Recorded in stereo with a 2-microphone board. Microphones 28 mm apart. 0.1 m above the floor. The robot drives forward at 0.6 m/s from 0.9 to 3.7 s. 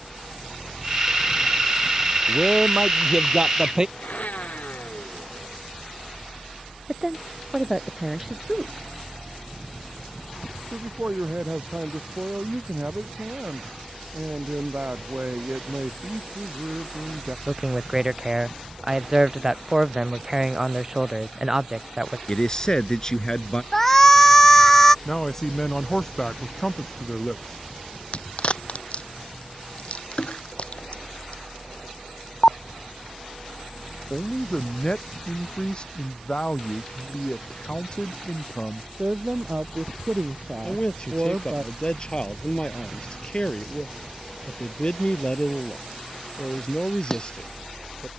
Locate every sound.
2.3 s a man speaking: 20° right (ahead or behind); by 3.9 s 30° right (ahead or behind)
4.0 s a blender: 75° left (ahead or behind)
6.9 s a woman speaking: 10° right (ahead or behind)
10.7 s a man speaking: 65° right (ahead or behind)
17.5 s a man speaking: 15° right (ahead or behind)
22.3 s a man speaking: 25° left (ahead or behind)
23.7 s a shout: 15° left (ahead or behind)
25.1 s a man speaking: 20° left (ahead or behind)
28.1 s a crack: 45° left (ahead or behind)
34.1 s a man speaking: 35° left (ahead or behind)
39.0 s a woman speaking: 50° right (ahead or behind)
40.6 s a man speaking: 30° left (ahead or behind)
47.1 s chopping: 15° left (ahead or behind)